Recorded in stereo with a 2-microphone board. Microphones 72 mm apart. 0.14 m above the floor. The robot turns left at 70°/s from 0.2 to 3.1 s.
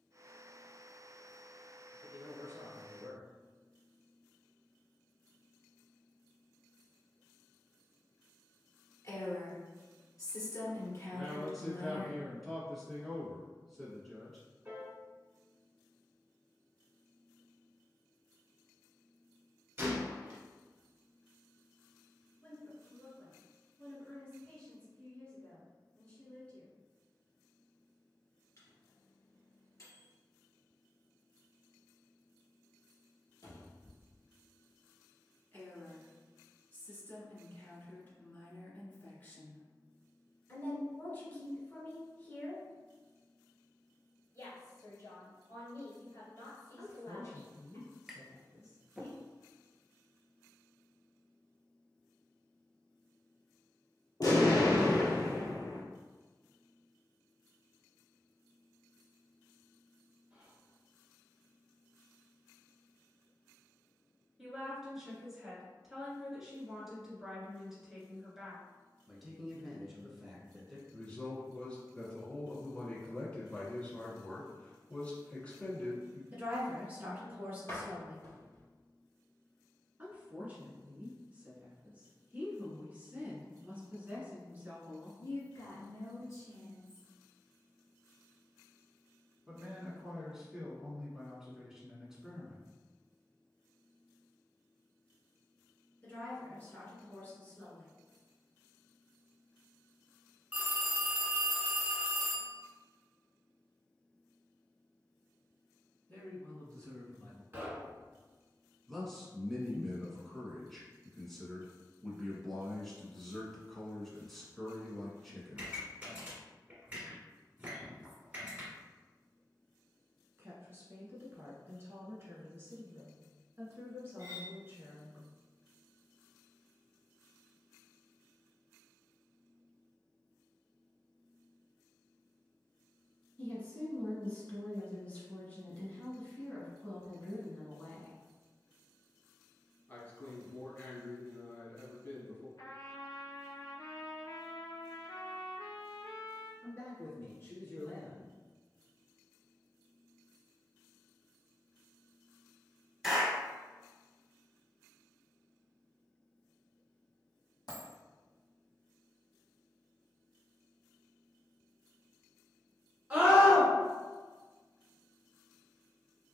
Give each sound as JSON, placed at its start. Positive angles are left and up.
{"t": 1.9, "sound": "a man speaking", "azimuth_deg": -40, "distance_m": 1.4}
{"t": 9.0, "sound": "a woman speaking", "side_deg": 50, "distance_m": 1.6}
{"t": 11.1, "sound": "a man speaking", "side_deg": 0, "distance_m": 1.2}
{"t": 14.7, "sound": "a piano", "side_deg": -20, "distance_m": 1.6}
{"t": 19.8, "sound": "a gunshot", "side_deg": -30, "distance_m": 1.5}
{"t": 22.4, "sound": "a woman speaking", "side_deg": 20, "distance_m": 1.9}
{"t": 28.6, "sound": "a microwave", "side_deg": 50, "distance_m": 2.0}
{"t": 33.4, "sound": "a cupboard door", "side_deg": 55, "distance_m": 1.4}
{"t": 35.5, "sound": "a woman speaking", "side_deg": 25, "distance_m": 2.0}
{"t": 40.5, "sound": "a woman speaking", "side_deg": 30, "distance_m": 1.5}
{"t": 44.3, "sound": "a woman speaking", "side_deg": 40, "distance_m": 2.0}
{"t": 46.8, "sound": "a woman speaking", "side_deg": 45, "distance_m": 1.8}
{"t": 48.1, "sound": "tapping", "side_deg": -5, "distance_m": 0.7}
{"t": 54.2, "sound": "an explosion", "side_deg": 60, "distance_m": 1.4}
{"t": 60.3, "sound": "whispering", "side_deg": -20, "distance_m": 1.5}
{"t": 64.4, "sound": "a woman speaking", "side_deg": -5, "distance_m": 1.7}
{"t": 69.1, "sound": "a man speaking", "side_deg": 0, "distance_m": 1.3}
{"t": 70.9, "sound": "a man speaking", "side_deg": 20, "distance_m": 1.3}
{"t": 76.3, "sound": "a woman speaking", "side_deg": -25, "distance_m": 1.7}
{"t": 77.7, "sound": "a door slam", "side_deg": 35, "distance_m": 2.0}
{"t": 80.0, "sound": "a woman speaking", "side_deg": -25, "distance_m": 1.4}
{"t": 85.2, "sound": "a woman speaking", "side_deg": 45, "distance_m": 1.3}
{"t": 89.5, "sound": "a man speaking", "side_deg": -10, "distance_m": 1.0}
{"t": 96.0, "sound": "a woman speaking", "side_deg": 25, "distance_m": 2.0}
{"t": 100.5, "sound": "a phone ringing", "side_deg": -20, "distance_m": 0.8}
{"t": 106.1, "sound": "a man speaking", "side_deg": 25, "distance_m": 1.7}
{"t": 107.5, "sound": "knocking", "side_deg": -30, "distance_m": 1.1}
{"t": 108.9, "sound": "a man speaking", "side_deg": 5, "distance_m": 1.2}
{"t": 115.5, "sound": "a pop", "side_deg": -20, "distance_m": 1.7}
{"t": 120.4, "sound": "a woman speaking", "side_deg": -35, "distance_m": 1.5}
{"t": 124.2, "sound": "cutlery clinking", "side_deg": -35, "distance_m": 1.0}
{"t": 133.4, "sound": "a woman speaking", "side_deg": 25, "distance_m": 1.8}
{"t": 139.9, "sound": "a man speaking", "side_deg": 30, "distance_m": 1.5}
{"t": 142.6, "sound": "a trumpet", "side_deg": 55, "distance_m": 0.5}
{"t": 146.6, "sound": "a man speaking", "side_deg": 35, "distance_m": 1.7}
{"t": 153.0, "sound": "a clap", "side_deg": -5, "distance_m": 1.7}
{"t": 157.7, "sound": "a dropped coin", "side_deg": 60, "distance_m": 1.7}
{"t": 163.1, "sound": "a scream", "side_deg": -20, "distance_m": 1.7}